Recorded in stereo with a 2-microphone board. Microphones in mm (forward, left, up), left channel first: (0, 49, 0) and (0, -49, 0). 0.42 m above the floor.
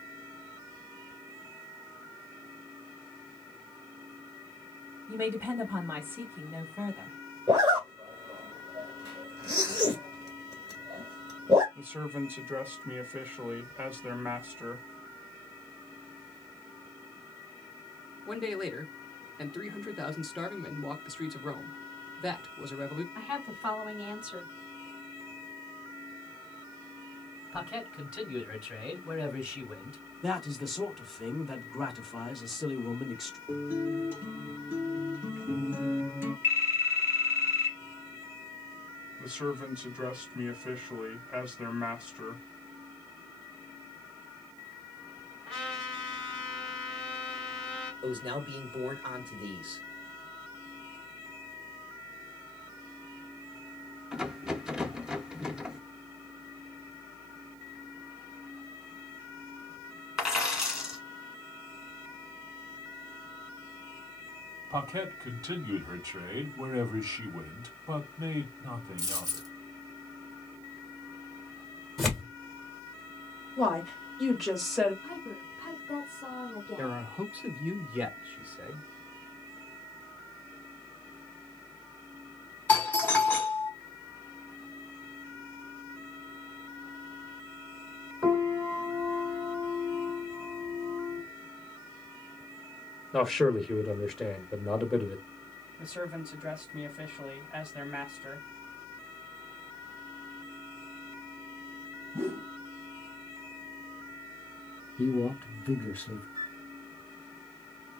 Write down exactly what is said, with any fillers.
You may depend upon my seeking no further. The servants addressed me officially as their master. One day later, and three hundred thousand starving men walked the streets of Rome. That was a revolution. I have the following answer. Paquette continued her trade wherever she went. That is the sort of thing that gratifies a silly woman extremely. The servants addressed me officially as their master. It was now being borne onto these. Paquette continued her trade wherever she went, but made nothing of it. Why, you just said... Piper, pipe that song again. There are hopes of you yet, she said. Now surely he would understand, but not a bit of it. The servants addressed me officially as their master. He walked vigorously.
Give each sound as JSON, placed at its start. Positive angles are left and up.
{"t": 5.1, "sound": "a woman speaking", "side_deg": -25, "distance_m": 1.7}
{"t": 7.5, "sound": "a zipper", "side_deg": -40, "distance_m": 1.6}
{"t": 11.8, "sound": "a man speaking", "side_deg": -20, "distance_m": 0.9}
{"t": 18.3, "sound": "a man speaking", "side_deg": 0, "distance_m": 1.0}
{"t": 23.1, "sound": "a woman speaking", "side_deg": -10, "distance_m": 2.5}
{"t": 27.5, "sound": "a man speaking", "side_deg": -5, "distance_m": 2.5}
{"t": 30.2, "sound": "a man speaking", "side_deg": 0, "distance_m": 0.9}
{"t": 33.5, "sound": "a guitar", "side_deg": -20, "distance_m": 2.0}
{"t": 36.4, "sound": "a phone ringing", "side_deg": -25, "distance_m": 2.5}
{"t": 39.2, "sound": "a man speaking", "side_deg": -10, "distance_m": 2.5}
{"t": 45.5, "sound": "a trumpet", "side_deg": 0, "distance_m": 2.5}
{"t": 48.0, "sound": "a man speaking", "side_deg": -55, "distance_m": 1.2}
{"t": 54.1, "sound": "a rattle", "side_deg": -10, "distance_m": 0.6}
{"t": 60.2, "sound": "a dropped coin", "side_deg": -5, "distance_m": 1.8}
{"t": 64.7, "sound": "a man speaking", "side_deg": -40, "distance_m": 2.0}
{"t": 69.0, "sound": "a dropped coin", "side_deg": -45, "distance_m": 1.1}
{"t": 72.0, "sound": "tearing paper", "side_deg": 0, "distance_m": 1.8}
{"t": 73.6, "sound": "a woman speaking", "side_deg": 0, "distance_m": 1.9}
{"t": 75.0, "sound": "a woman speaking", "side_deg": 20, "distance_m": 1.6}
{"t": 76.8, "sound": "a man speaking", "side_deg": -15, "distance_m": 0.9}
{"t": 82.7, "sound": "a doorbell", "side_deg": 15, "distance_m": 1.7}
{"t": 88.2, "sound": "a piano", "side_deg": -45, "distance_m": 1.6}
{"t": 93.1, "sound": "a man speaking", "side_deg": 0, "distance_m": 0.9}
{"t": 95.8, "sound": "a man speaking", "side_deg": -10, "distance_m": 2.5}
{"t": 102.1, "sound": "a whoosh", "side_deg": -25, "distance_m": 0.8}
{"t": 105.0, "sound": "a man speaking", "side_deg": 15, "distance_m": 1.8}
{"t": 106.3, "sound": "a flute", "side_deg": -40, "distance_m": 0.6}